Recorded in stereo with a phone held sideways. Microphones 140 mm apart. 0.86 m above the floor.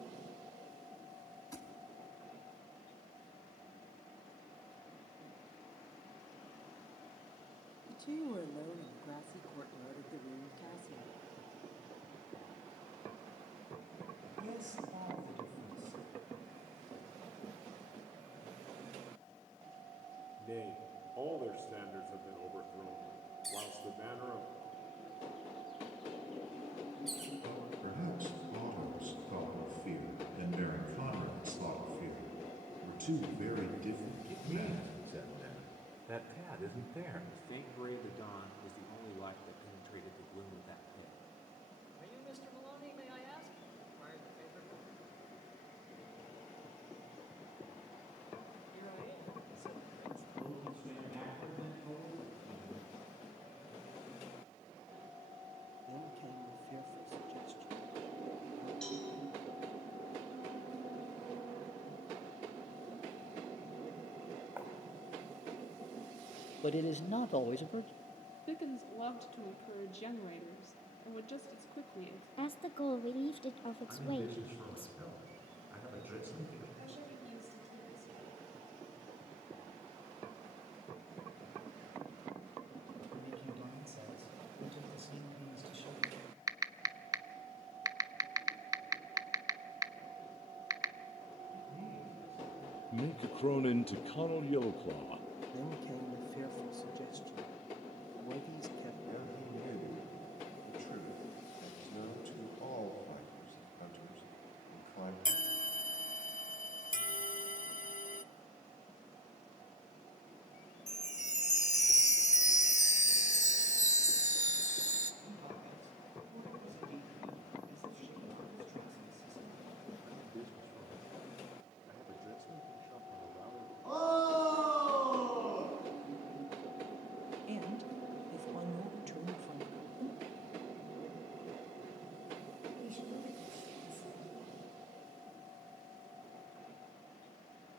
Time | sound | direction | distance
1.5 | a thud | 25° left (ahead or behind) | 3.5 m
7.9 | a woman speaking | 30° left (ahead or behind) | 1.3 m
14.4 | a man speaking | 70° right (ahead or behind) | 6.5 m
20.4 | a man speaking | 20° right (ahead or behind) | 2.5 m
23.4 | a bird | centre (ahead or behind) | 5 m
27.4 | a man speaking | 85° right | 8 m
34.3 | a man speaking | 15° right (ahead or behind) | 2.5 m
37.3 | a man speaking | 35° left (ahead or behind) | 1.8 m
42.0 | a man speaking | centre (ahead or behind) | 4 m
48.7 | a woman speaking | 65° left (ahead or behind) | 2.5 m
50.3 | a man speaking | 10° right (ahead or behind) | 8.5 m
55.9 | a man speaking | 50° right (ahead or behind) | 1.4 m
58.8 | a cowbell | 5° left (ahead or behind) | 7 m
64.6 | writing | 15° right (ahead or behind) | 4 m
66.6 | a man speaking | 55° left (ahead or behind) | 0.6 m
68.5 | a woman speaking | 50° left (ahead or behind) | 1.5 m
72.4 | a woman speaking | 40° left (ahead or behind) | 0.8 m
73.9 | a man speaking | 15° right (ahead or behind) | 9 m
76.8 | a woman speaking | 55° right (ahead or behind) | 7 m
83.1 | a man speaking | 50° right (ahead or behind) | 4.5 m
86.0 | typing on a keyboard | 25° right (ahead or behind) | 0.7 m
91.5 | a man speaking | 50° right (ahead or behind) | 7 m
92.9 | a man speaking | 45° left (ahead or behind) | 0.6 m
95.5 | a man speaking | 30° left (ahead or behind) | 0.9 m
99.0 | a man speaking | 80° left | 4.5 m
105.2 | a bell | 70° left (ahead or behind) | 0.6 m
110.9 | a chime | 60° left (ahead or behind) | 1.1 m
115.2 | a man speaking | 55° right (ahead or behind) | 6.5 m
120.0 | a man speaking | 30° right (ahead or behind) | 1.5 m
123.8 | a shout | 5° right (ahead or behind) | 7 m
127.5 | a woman speaking | 55° right (ahead or behind) | 1.3 m
132.8 | a woman speaking | 70° right (ahead or behind) | 7 m